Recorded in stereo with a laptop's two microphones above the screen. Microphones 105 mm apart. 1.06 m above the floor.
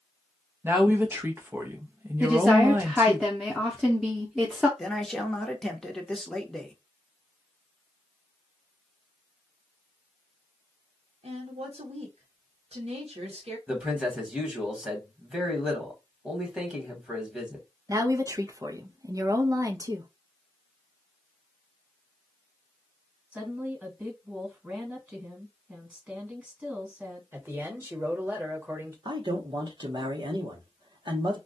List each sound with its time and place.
0.6 s a woman speaking: 20° right (ahead or behind), 0.9 m
2.2 s a woman speaking: 5° right (ahead or behind), 0.6 m
4.8 s a man speaking: 5° left (ahead or behind), 1.0 m
11.2 s a woman speaking: 85° right, 1.2 m
13.7 s a man speaking: 10° right (ahead or behind), 1.5 m
17.9 s a woman speaking: 30° right (ahead or behind), 0.7 m
23.3 s a woman speaking: 15° right (ahead or behind), 1.7 m
27.3 s a man speaking: 15° right (ahead or behind), 1.4 m
29.1 s a man speaking: 45° right (ahead or behind), 1.1 m